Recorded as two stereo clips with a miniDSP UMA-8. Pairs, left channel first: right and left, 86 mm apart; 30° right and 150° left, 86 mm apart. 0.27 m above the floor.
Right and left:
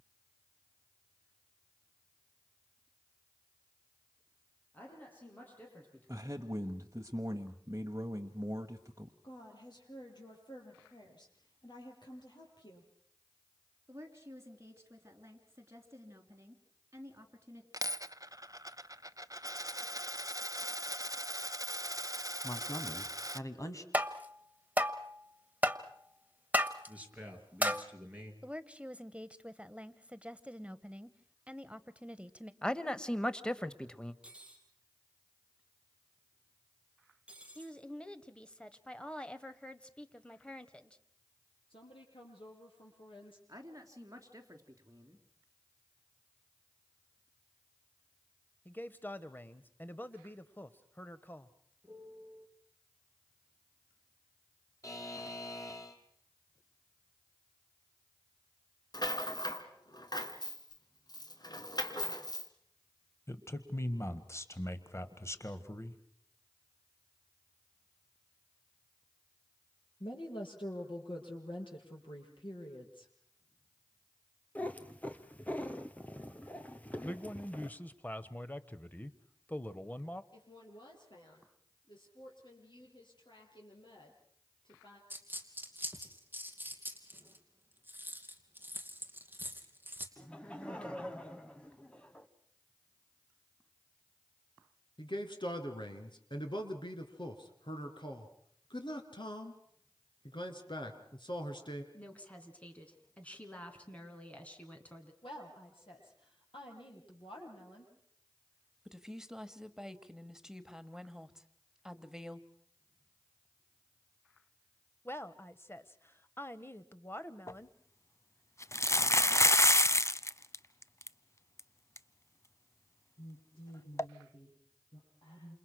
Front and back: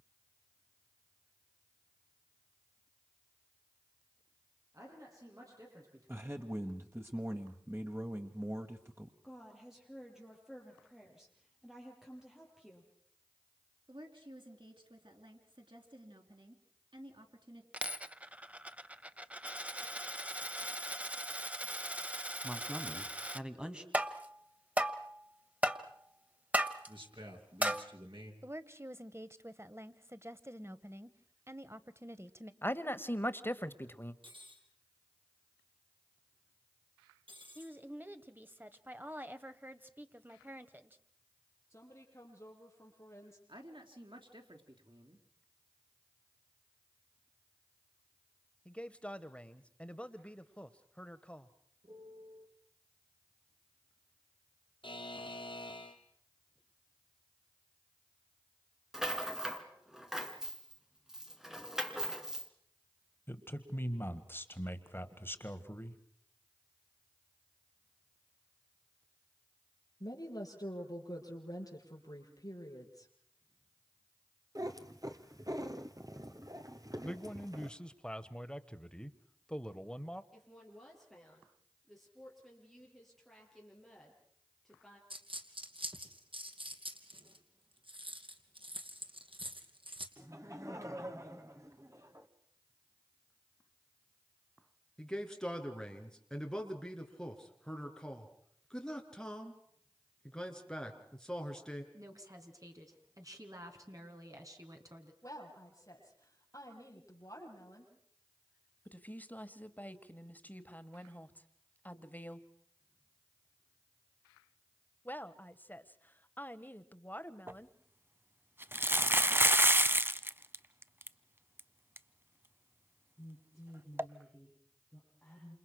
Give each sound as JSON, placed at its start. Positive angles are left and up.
{"t": 4.7, "sound": "a man speaking", "azimuth_deg": -160, "distance_m": 9.0}
{"t": 6.1, "sound": "a man speaking", "azimuth_deg": 110, "distance_m": 1.2}
{"t": 9.2, "sound": "a woman speaking", "azimuth_deg": -125, "distance_m": 8.5}
{"t": 13.9, "sound": "a woman speaking", "azimuth_deg": 145, "distance_m": 4.0}
{"t": 17.7, "sound": "a dropped coin", "azimuth_deg": 85, "distance_m": 0.7}
{"t": 22.4, "sound": "a man speaking", "azimuth_deg": -135, "distance_m": 2.0}
{"t": 23.9, "sound": "tapping", "azimuth_deg": 110, "distance_m": 1.2}
{"t": 26.9, "sound": "a man speaking", "azimuth_deg": 160, "distance_m": 5.0}
{"t": 28.4, "sound": "a woman speaking", "azimuth_deg": 150, "distance_m": 1.0}
{"t": 32.6, "sound": "a man speaking", "azimuth_deg": -20, "distance_m": 1.1}
{"t": 34.2, "sound": "cutlery clinking", "azimuth_deg": 165, "distance_m": 4.5}
{"t": 37.5, "sound": "a woman speaking", "azimuth_deg": -160, "distance_m": 1.3}
{"t": 41.7, "sound": "a woman speaking", "azimuth_deg": -90, "distance_m": 8.5}
{"t": 43.5, "sound": "a man speaking", "azimuth_deg": 140, "distance_m": 3.5}
{"t": 48.6, "sound": "a man speaking", "azimuth_deg": -80, "distance_m": 1.0}
{"t": 51.8, "sound": "a piano", "azimuth_deg": 160, "distance_m": 9.0}
{"t": 54.8, "sound": "a buzzer", "azimuth_deg": -40, "distance_m": 3.0}
{"t": 58.9, "sound": "a rattle", "azimuth_deg": -125, "distance_m": 2.5}
{"t": 63.3, "sound": "a man speaking", "azimuth_deg": -70, "distance_m": 1.6}
{"t": 70.0, "sound": "a woman speaking", "azimuth_deg": -75, "distance_m": 7.0}
{"t": 74.5, "sound": "a cat meowing", "azimuth_deg": -165, "distance_m": 1.6}
{"t": 77.0, "sound": "a man speaking", "azimuth_deg": -85, "distance_m": 1.0}
{"t": 80.3, "sound": "a woman speaking", "azimuth_deg": -115, "distance_m": 6.5}
{"t": 85.1, "sound": "a dropped coin", "azimuth_deg": 155, "distance_m": 2.5}
{"t": 90.2, "sound": "laughter", "azimuth_deg": -165, "distance_m": 1.9}
{"t": 95.0, "sound": "a man speaking", "azimuth_deg": -110, "distance_m": 3.5}
{"t": 101.9, "sound": "a woman speaking", "azimuth_deg": -165, "distance_m": 3.5}
{"t": 105.2, "sound": "a woman speaking", "azimuth_deg": -80, "distance_m": 8.5}
{"t": 108.8, "sound": "a woman speaking", "azimuth_deg": 15, "distance_m": 1.3}
{"t": 115.0, "sound": "a woman speaking", "azimuth_deg": -70, "distance_m": 1.1}
{"t": 117.5, "sound": "crumpling", "azimuth_deg": -145, "distance_m": 0.6}
{"t": 123.2, "sound": "a woman speaking", "azimuth_deg": -115, "distance_m": 9.5}